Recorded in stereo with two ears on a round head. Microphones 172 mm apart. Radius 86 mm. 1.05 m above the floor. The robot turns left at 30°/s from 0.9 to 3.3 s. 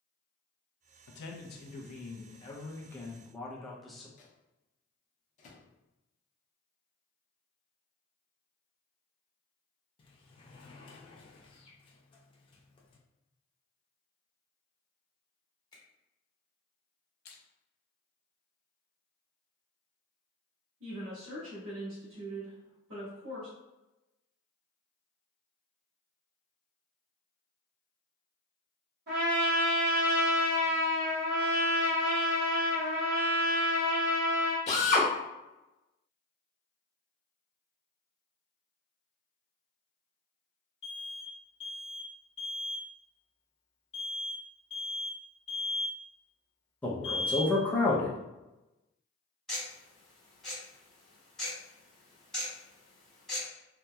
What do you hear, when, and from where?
1.1 s a man speaking: 70° left, 0.5 m; by 4.1 s straight ahead, 0.5 m
4.2 s a microwave: 40° left (ahead or behind), 0.5 m
10.0 s a sliding door: 25° left (ahead or behind), 0.5 m
15.7 s a finger snap: 25° left (ahead or behind), 1.3 m
17.2 s crushing: 55° left (ahead or behind), 0.6 m
20.8 s a woman speaking: 75° right (ahead or behind), 1.4 m
29.1 s a trumpet: 60° right (ahead or behind), 1.3 m
34.7 s a drill: 35° left (ahead or behind), 1.0 m
40.8 s an alarm: 30° left (ahead or behind), 0.6 m
46.8 s a man speaking: 10° left (ahead or behind), 0.5 m
49.5 s ticking: 5° left (ahead or behind), 1.2 m